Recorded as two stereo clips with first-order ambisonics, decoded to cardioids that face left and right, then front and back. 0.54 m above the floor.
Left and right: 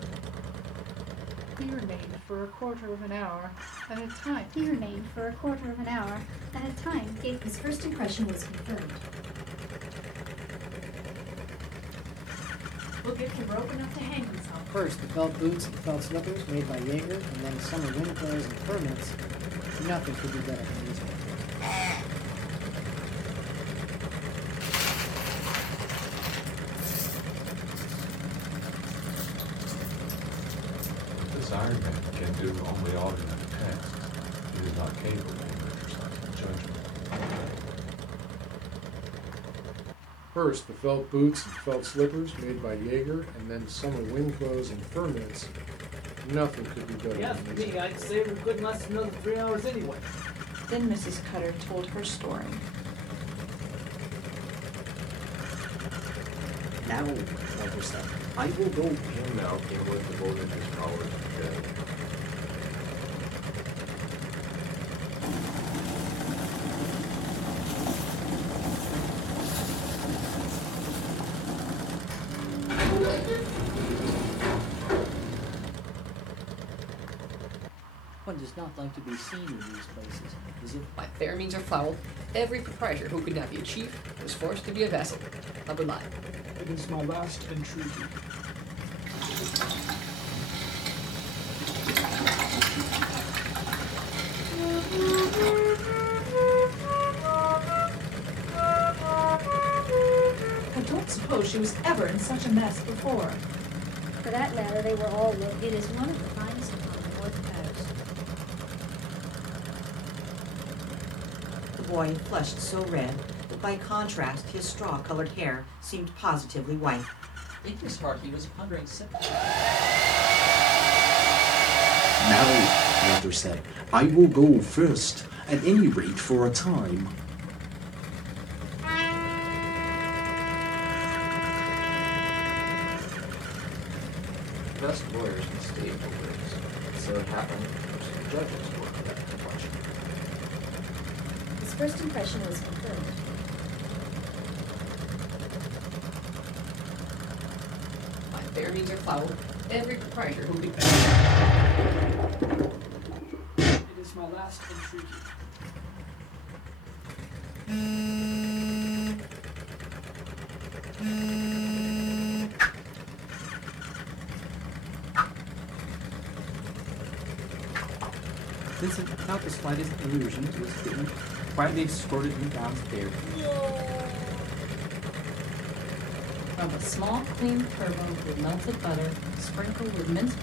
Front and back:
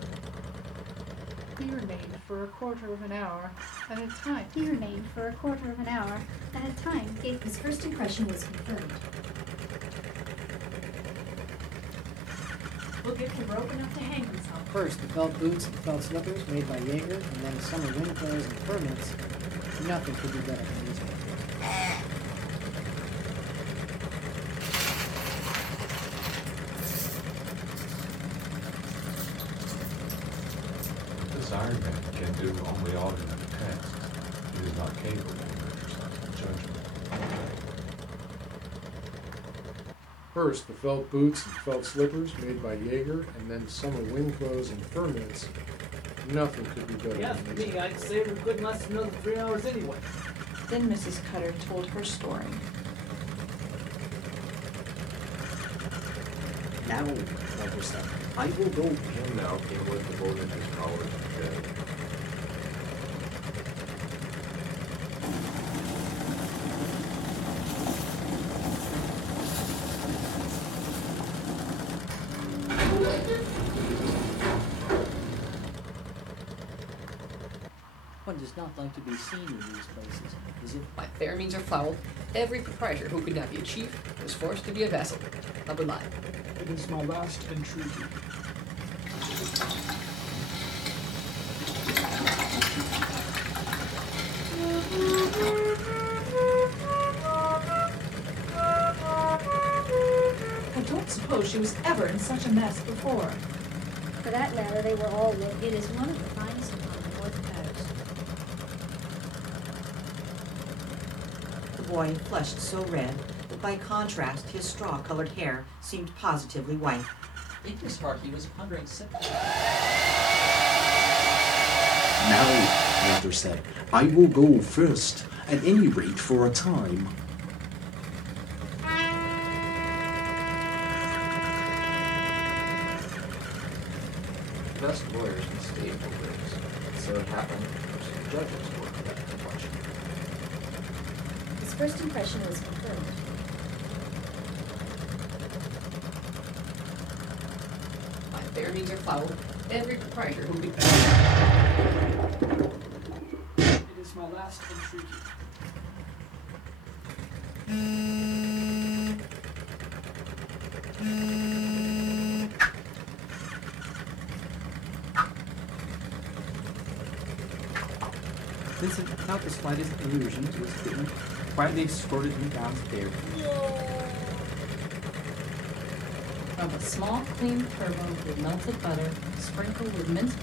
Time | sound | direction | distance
1.6 | a woman speaking | 110° right | 0.7 m
4.5 | a woman speaking | 10° left | 1.2 m
7.4 | a woman speaking | 40° left | 3 m
13.0 | a woman speaking | 65° left | 3 m
14.7 | a man speaking | 115° left | 0.6 m
21.6 | a squeak | 45° left | 1.0 m
24.6 | a dropped coin | 100° left | 1.5 m
31.1 | a man speaking | 100° left | 3 m
37.1 | a gunshot | 55° left | 3.5 m
40.4 | a man speaking | 75° right | 0.7 m
47.1 | a man speaking | 60° left | 1.9 m
50.7 | a woman speaking | 50° right | 1.0 m
56.8 | a man speaking | 35° right | 0.9 m
59.0 | a man speaking | 130° left | 1.6 m
65.2 | boiling | 50° left | 1.5 m
72.1 | a sliding door | 145° left | 2 m
78.3 | a man speaking | 10° left | 0.8 m
81.0 | a man speaking | 90° right | 0.8 m
86.6 | a man speaking | 60° left | 1.8 m
89.1 | boiling | 65° right | 0.9 m
94.5 | a flute | 95° left | 0.6 m
100.7 | a woman speaking | 55° left | 3 m
104.2 | a woman speaking | 140° left | 0.8 m
105.6 | a woman speaking | 70° left | 1.3 m
111.8 | a man speaking | 110° left | 1.6 m
117.6 | a man speaking | 70° left | 3.5 m
119.1 | a hair dryer | 110° right | 0.5 m
122.2 | a man speaking | 10° right | 0.8 m
128.8 | a trumpet | 35° left | 3 m
134.7 | a man speaking | 85° left | 4 m
141.6 | a woman speaking | 130° left | 2 m
148.3 | a man speaking | 80° left | 2.5 m
150.8 | an explosion | 160° left | 2.0 m
153.9 | a man speaking | 85° left | 3 m
157.7 | a phone buzzing | 15° left | 1.0 m
162.6 | a whoosh | 80° left | 3.5 m
168.8 | a man speaking | 5° left | 0.8 m
173.2 | a man speaking | 40° left | 1.1 m
176.6 | a woman speaking | 60° left | 2.5 m